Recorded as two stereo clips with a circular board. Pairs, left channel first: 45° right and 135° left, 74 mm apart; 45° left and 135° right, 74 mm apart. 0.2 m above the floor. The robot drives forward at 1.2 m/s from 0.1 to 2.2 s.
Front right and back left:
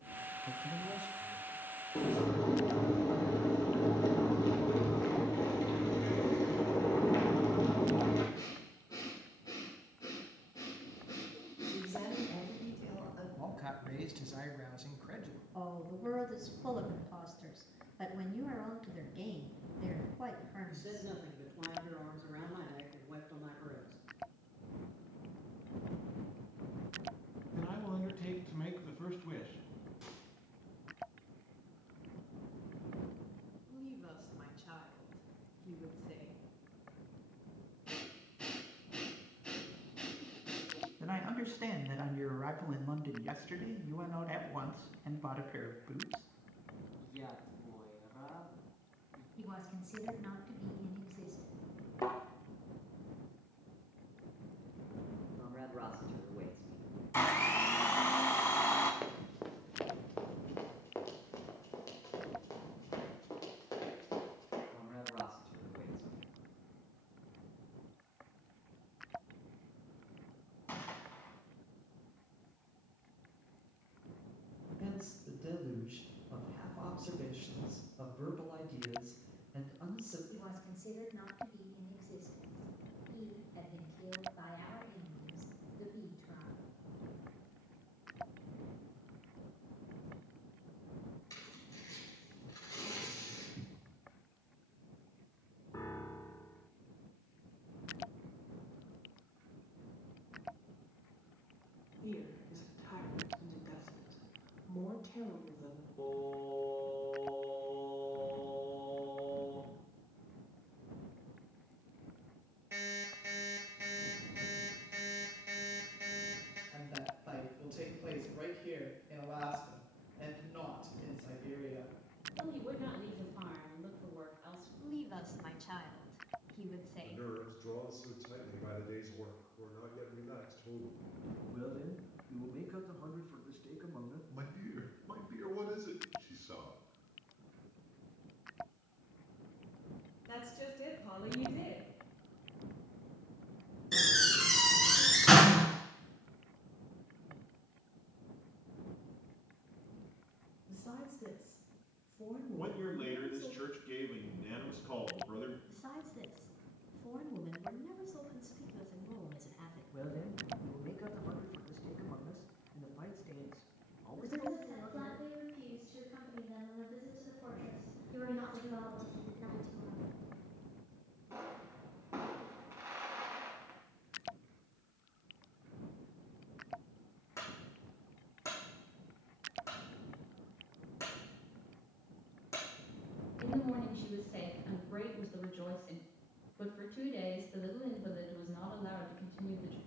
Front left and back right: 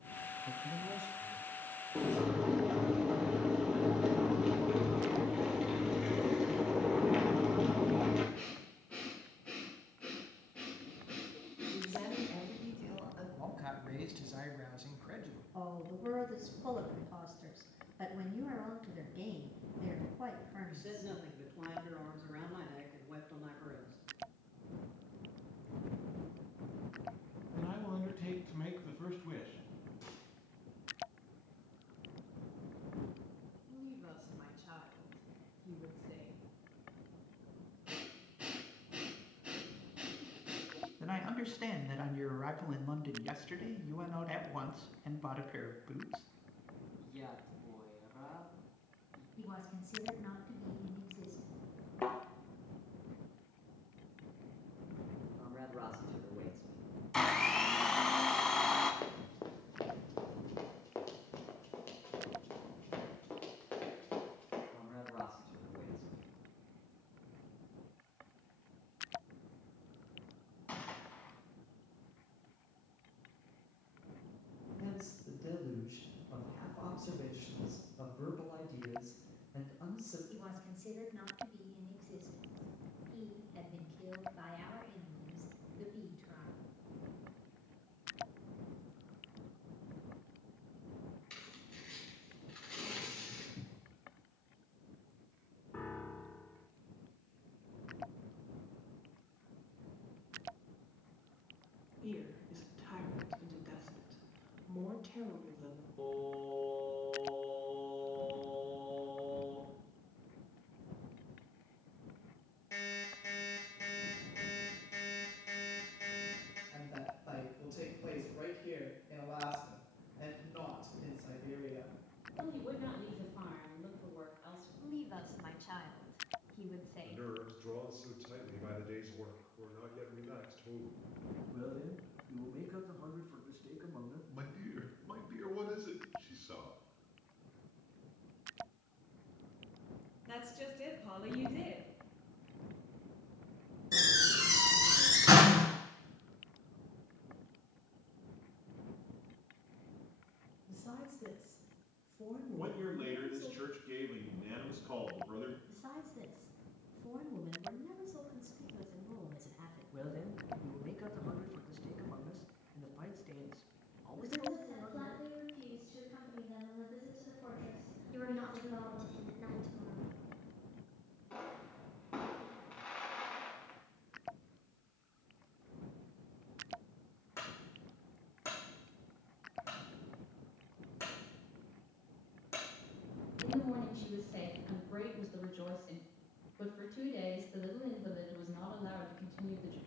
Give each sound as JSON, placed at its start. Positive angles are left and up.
{"t": 0.5, "sound": "a man speaking", "azimuth_deg": -135, "distance_m": 1.0}
{"t": 1.9, "sound": "boiling", "azimuth_deg": -50, "distance_m": 2.5}
{"t": 8.3, "sound": "breathing", "azimuth_deg": -25, "distance_m": 5.0}
{"t": 11.6, "sound": "a woman speaking", "azimuth_deg": -15, "distance_m": 4.0}
{"t": 13.4, "sound": "a man speaking", "azimuth_deg": -170, "distance_m": 1.1}
{"t": 15.5, "sound": "a woman speaking", "azimuth_deg": -150, "distance_m": 1.1}
{"t": 20.7, "sound": "a man speaking", "azimuth_deg": 165, "distance_m": 3.0}
{"t": 27.5, "sound": "a man speaking", "azimuth_deg": 5, "distance_m": 1.4}
{"t": 30.0, "sound": "a microwave", "azimuth_deg": 55, "distance_m": 6.0}
{"t": 33.7, "sound": "a woman speaking", "azimuth_deg": -150, "distance_m": 2.0}
{"t": 37.9, "sound": "breathing", "azimuth_deg": -95, "distance_m": 1.1}
{"t": 41.0, "sound": "a man speaking", "azimuth_deg": 150, "distance_m": 1.2}
{"t": 47.0, "sound": "a man speaking", "azimuth_deg": -10, "distance_m": 1.9}
{"t": 49.4, "sound": "a woman speaking", "azimuth_deg": 55, "distance_m": 2.0}
{"t": 52.0, "sound": "a thud", "azimuth_deg": -20, "distance_m": 1.7}
{"t": 55.4, "sound": "a man speaking", "azimuth_deg": -165, "distance_m": 3.5}
{"t": 57.1, "sound": "a blender", "azimuth_deg": -30, "distance_m": 1.1}
{"t": 59.0, "sound": "running footsteps", "azimuth_deg": 60, "distance_m": 1.6}
{"t": 64.7, "sound": "a man speaking", "azimuth_deg": 50, "distance_m": 3.0}
{"t": 70.7, "sound": "a gunshot", "azimuth_deg": -5, "distance_m": 0.9}
{"t": 74.8, "sound": "a man speaking", "azimuth_deg": 65, "distance_m": 5.0}
{"t": 80.3, "sound": "a woman speaking", "azimuth_deg": -45, "distance_m": 5.0}
{"t": 91.3, "sound": "tearing paper", "azimuth_deg": -30, "distance_m": 4.0}
{"t": 93.6, "sound": "a cupboard door", "azimuth_deg": 175, "distance_m": 0.5}
{"t": 95.7, "sound": "a piano", "azimuth_deg": -15, "distance_m": 0.7}
{"t": 102.0, "sound": "a woman speaking", "azimuth_deg": -40, "distance_m": 3.0}
{"t": 106.0, "sound": "singing", "azimuth_deg": -20, "distance_m": 2.5}
{"t": 112.7, "sound": "an alarm clock", "azimuth_deg": 85, "distance_m": 3.0}
{"t": 116.7, "sound": "a woman speaking", "azimuth_deg": 60, "distance_m": 5.0}
{"t": 122.4, "sound": "a woman speaking", "azimuth_deg": 85, "distance_m": 5.5}
{"t": 124.8, "sound": "a woman speaking", "azimuth_deg": 25, "distance_m": 1.1}
{"t": 127.0, "sound": "a man speaking", "azimuth_deg": -65, "distance_m": 4.5}
{"t": 131.5, "sound": "a man speaking", "azimuth_deg": -165, "distance_m": 2.0}
{"t": 134.3, "sound": "a man speaking", "azimuth_deg": 160, "distance_m": 2.5}
{"t": 140.3, "sound": "a woman speaking", "azimuth_deg": -45, "distance_m": 3.5}
{"t": 143.9, "sound": "a door slam", "azimuth_deg": -130, "distance_m": 1.6}
{"t": 150.7, "sound": "a woman speaking", "azimuth_deg": 5, "distance_m": 3.5}
{"t": 152.6, "sound": "a man speaking", "azimuth_deg": -95, "distance_m": 1.8}
{"t": 155.7, "sound": "a woman speaking", "azimuth_deg": -130, "distance_m": 1.2}
{"t": 159.9, "sound": "a man speaking", "azimuth_deg": -45, "distance_m": 1.3}
{"t": 164.2, "sound": "a woman speaking", "azimuth_deg": 80, "distance_m": 4.0}
{"t": 168.1, "sound": "a woman speaking", "azimuth_deg": 150, "distance_m": 3.5}
{"t": 171.3, "sound": "a pop", "azimuth_deg": 110, "distance_m": 1.7}
{"t": 177.4, "sound": "a clunk", "azimuth_deg": 0, "distance_m": 5.5}
{"t": 183.4, "sound": "a woman speaking", "azimuth_deg": 15, "distance_m": 5.0}